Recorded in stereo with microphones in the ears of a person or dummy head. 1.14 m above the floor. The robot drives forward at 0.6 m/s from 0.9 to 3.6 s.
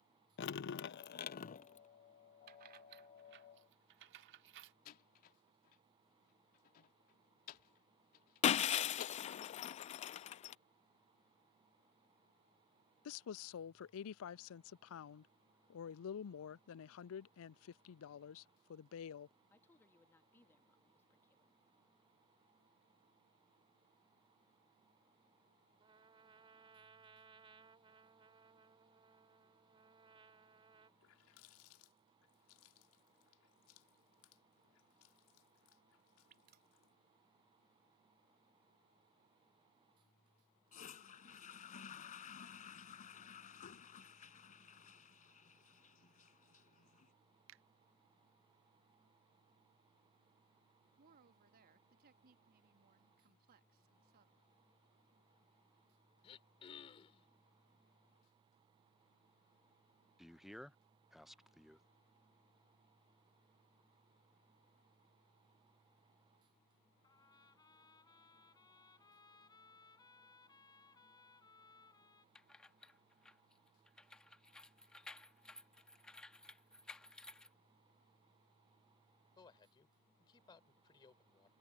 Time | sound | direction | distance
0.4 | dripping | 55° left (ahead or behind) | ?
2.5 | keys jangling | 50° right (ahead or behind) | ?
4.8 | a door slam | 55° left (ahead or behind) | ?
8.4 | breaking glass | 30° left (ahead or behind) | ?
13.1 | a woman speaking | 85° left | ?
19.5 | a woman speaking | 20° left (ahead or behind) | ?
25.8 | a trumpet | 25° right (ahead or behind) | ?
31.0 | a running tap | 85° left | ?
36.3 | dripping | 50° right (ahead or behind) | ?
40.7 | a toilet flushing | 40° left (ahead or behind) | ?
47.5 | a finger snap | 60° right (ahead or behind) | ?
51.0 | a woman speaking | 45° right (ahead or behind) | ?
56.2 | throat clearing | 35° left (ahead or behind) | ?
60.2 | a man speaking | 5° right (ahead or behind) | ?
67.0 | a trumpet | 20° left (ahead or behind) | ?
72.3 | keys jangling | 10° left (ahead or behind) | ?
79.3 | a man speaking | 30° left (ahead or behind) | ?